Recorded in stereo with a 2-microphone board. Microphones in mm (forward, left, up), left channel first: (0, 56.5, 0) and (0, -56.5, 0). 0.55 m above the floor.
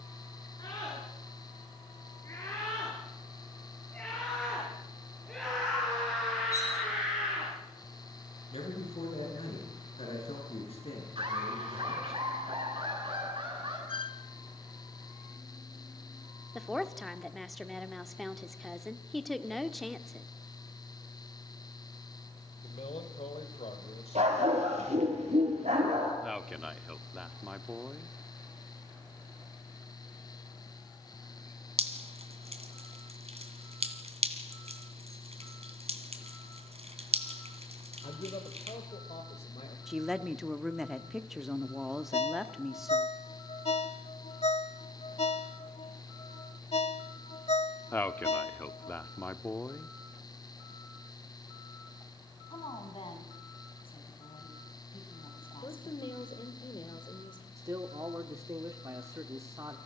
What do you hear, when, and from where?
0.6 s a scream: 40° left (ahead or behind), 7 m; by 7.5 s centre (ahead or behind), 11 m
6.5 s cutlery clinking: 30° left (ahead or behind), 8.5 m
8.5 s a man speaking: 60° left (ahead or behind), 8 m
11.2 s laughter: 50° right (ahead or behind), 7.5 m
13.9 s a squeak: 50° left (ahead or behind), 0.6 m
16.6 s a woman speaking: centre (ahead or behind), 1.2 m
22.6 s a man speaking: 70° left (ahead or behind), 3 m
24.1 s a dog barking: 80° right, 5.5 m
26.2 s a man speaking: centre (ahead or behind), 0.9 m
31.8 s dripping: 65° right (ahead or behind), 2 m
38.0 s a man speaking: 70° left (ahead or behind), 2 m
39.9 s a woman speaking: 5° right (ahead or behind), 1.1 m
42.1 s a ringtone: 65° left (ahead or behind), 0.8 m
47.9 s a man speaking: 15° left (ahead or behind), 0.9 m
52.5 s a woman speaking: 55° left (ahead or behind), 4 m
55.6 s a woman speaking: 40° left (ahead or behind), 2 m
57.6 s a man speaking: 30° right (ahead or behind), 1.3 m